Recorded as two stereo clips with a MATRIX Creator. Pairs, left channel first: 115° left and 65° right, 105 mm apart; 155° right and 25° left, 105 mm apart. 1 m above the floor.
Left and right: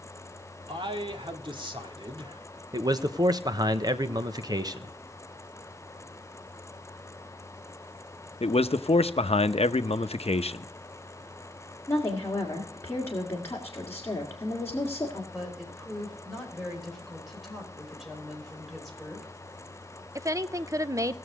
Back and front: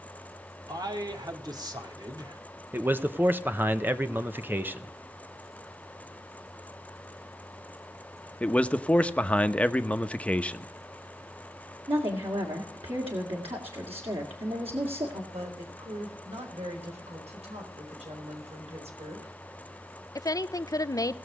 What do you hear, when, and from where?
0.7 s a man speaking: 30° right, 1.9 m
2.7 s a man speaking: 40° right, 0.9 m
8.4 s a man speaking: 125° left, 0.7 m
11.9 s a woman speaking: 45° left, 2 m
15.3 s a woman speaking: 25° left, 4.5 m
20.1 s a woman speaking: 115° right, 0.5 m